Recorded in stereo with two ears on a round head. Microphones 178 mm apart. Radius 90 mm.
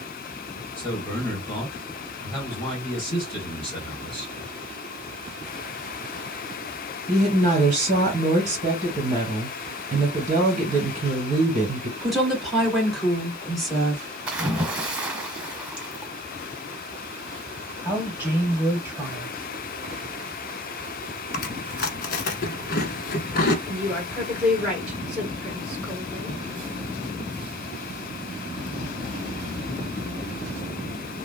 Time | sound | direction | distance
0.8 | a man speaking | 15° left (ahead or behind) | 1.8 m
7.1 | a woman speaking | 40° right (ahead or behind) | 2 m
12.0 | a woman speaking | centre (ahead or behind) | 1.7 m
14.3 | a splash | 5° right (ahead or behind) | 1.1 m
17.8 | a woman speaking | 10° right (ahead or behind) | 2 m
21.3 | chewing | 55° left (ahead or behind) | 0.8 m
23.7 | a woman speaking | 5° right (ahead or behind) | 1.2 m